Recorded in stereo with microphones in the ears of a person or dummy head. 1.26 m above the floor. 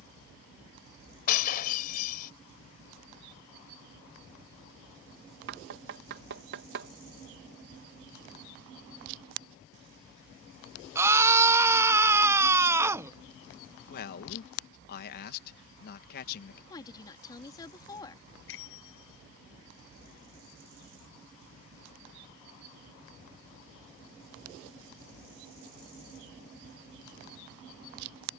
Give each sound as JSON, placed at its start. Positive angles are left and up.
{"t": 1.3, "sound": "breaking glass", "side_deg": 45}
{"t": 5.5, "sound": "knocking", "side_deg": -60}
{"t": 10.9, "sound": "a scream", "side_deg": -15}
{"t": 13.9, "sound": "a man speaking", "side_deg": 50}
{"t": 16.7, "sound": "a woman speaking", "side_deg": 15}
{"t": 18.5, "sound": "a bell", "side_deg": 70}